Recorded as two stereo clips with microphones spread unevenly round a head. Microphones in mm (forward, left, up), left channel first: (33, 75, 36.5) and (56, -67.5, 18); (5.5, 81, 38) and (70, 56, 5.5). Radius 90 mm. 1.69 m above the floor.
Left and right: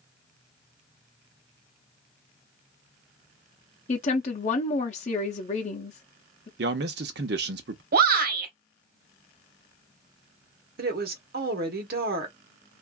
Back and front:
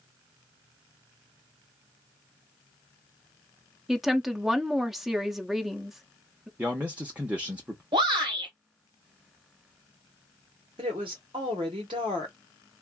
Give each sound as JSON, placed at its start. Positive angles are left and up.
{"t": 3.9, "sound": "a woman speaking", "azimuth_deg": 85, "distance_m": 0.7}
{"t": 6.6, "sound": "a man speaking", "azimuth_deg": -110, "distance_m": 0.7}
{"t": 7.9, "sound": "a shout", "azimuth_deg": -65, "distance_m": 1.2}
{"t": 10.8, "sound": "a woman speaking", "azimuth_deg": -75, "distance_m": 1.1}